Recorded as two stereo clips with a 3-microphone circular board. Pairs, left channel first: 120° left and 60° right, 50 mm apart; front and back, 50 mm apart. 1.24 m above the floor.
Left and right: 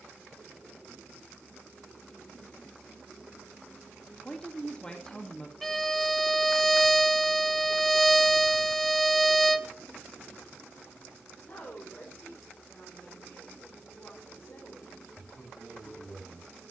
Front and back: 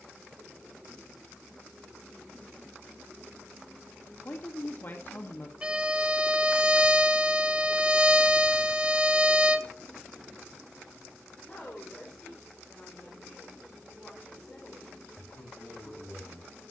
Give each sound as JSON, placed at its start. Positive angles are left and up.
{"t": 4.2, "sound": "a woman speaking", "azimuth_deg": 45, "distance_m": 2.0}
{"t": 5.6, "sound": "a violin", "azimuth_deg": -165, "distance_m": 0.8}
{"t": 11.4, "sound": "a woman speaking", "azimuth_deg": 70, "distance_m": 4.0}
{"t": 15.2, "sound": "a man speaking", "azimuth_deg": 50, "distance_m": 9.0}